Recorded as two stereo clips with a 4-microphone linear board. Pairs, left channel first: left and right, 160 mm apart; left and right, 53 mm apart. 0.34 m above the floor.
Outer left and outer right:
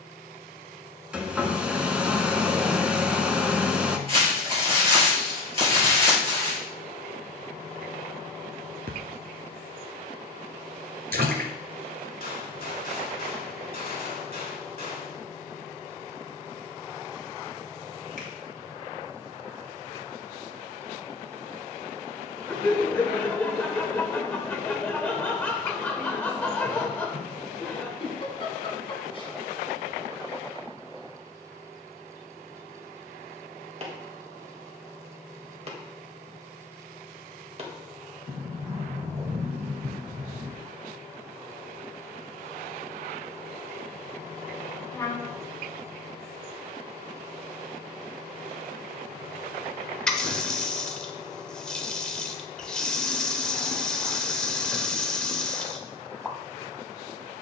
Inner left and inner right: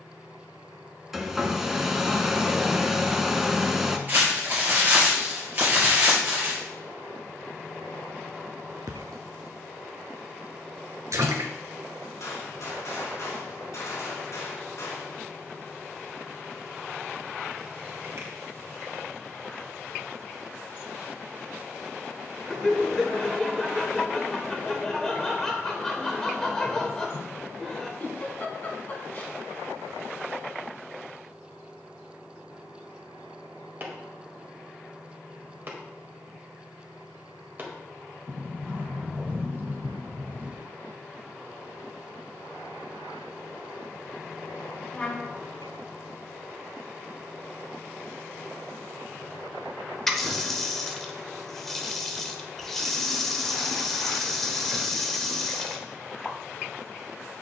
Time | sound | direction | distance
1.1 | a hair dryer | 10° right (ahead or behind) | 0.7 m
4.1 | crumpling | 35° right (ahead or behind) | 3.5 m
8.9 | a splash | 80° right | 0.9 m
12.2 | a gunshot | 70° left (ahead or behind) | 3.5 m
18.2 | a finger snap | 55° right (ahead or behind) | 2 m
22.5 | laughter | 10° left (ahead or behind) | 0.9 m
28.0 | a giggle | 35° left (ahead or behind) | 1.3 m
33.8 | chopping | 40° right (ahead or behind) | 1.4 m
38.3 | a sliding door | 40° right (ahead or behind) | 1.1 m
44.9 | a trumpet | 20° left (ahead or behind) | 1.0 m
50.1 | a running tap | 5° left (ahead or behind) | 0.8 m
56.2 | a pop | centre (ahead or behind) | 0.8 m